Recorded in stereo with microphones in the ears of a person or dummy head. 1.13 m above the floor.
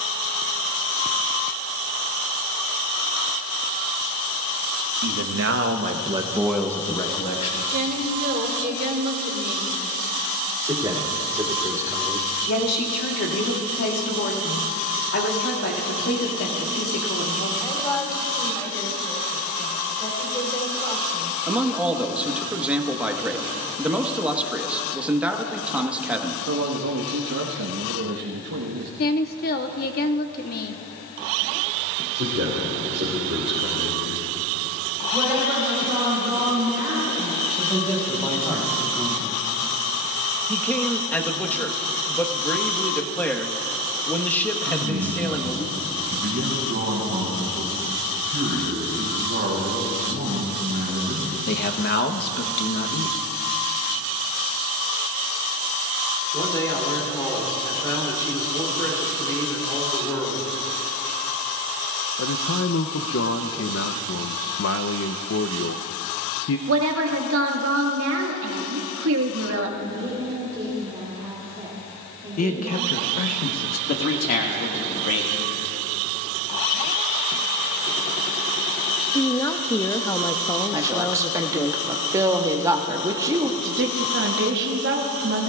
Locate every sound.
5.0 s a man speaking: 80° right, 1.2 m; by 7.6 s 35° left (ahead or behind), 1.5 m
7.7 s a woman speaking: 55° right (ahead or behind), 1.9 m
10.6 s a man speaking: 20° right (ahead or behind), 2.5 m
12.5 s a woman speaking: 70° left (ahead or behind), 2 m
17.6 s a woman speaking: 20° left (ahead or behind), 3.5 m
21.5 s a man speaking: 10° right (ahead or behind), 1.2 m
26.5 s a man speaking: 70° right (ahead or behind), 1.1 m
29.0 s a woman speaking: 45° left (ahead or behind), 0.8 m
32.1 s a man speaking: 45° right (ahead or behind), 2 m
35.1 s a woman speaking: 10° right (ahead or behind), 4.5 m
37.6 s a man speaking: 20° left (ahead or behind), 5.5 m
40.5 s a man speaking: 10° left (ahead or behind), 1.1 m
44.6 s a man speaking: 55° right (ahead or behind), 3.5 m
51.5 s a man speaking: 55° left (ahead or behind), 0.9 m
56.3 s a man speaking: 20° left (ahead or behind), 2.5 m
62.2 s a man speaking: 65° left (ahead or behind), 0.5 m
66.7 s a woman speaking: 80° right, 1.4 m
69.8 s a woman speaking: 20° right (ahead or behind), 2.5 m
72.4 s a man speaking: 50° left (ahead or behind), 0.8 m
73.9 s a man speaking: 55° left (ahead or behind), 1.7 m
79.1 s a woman speaking: 15° left (ahead or behind), 0.6 m
80.7 s a woman speaking: 15° right (ahead or behind), 0.8 m
83.6 s a woman speaking: 50° right (ahead or behind), 0.8 m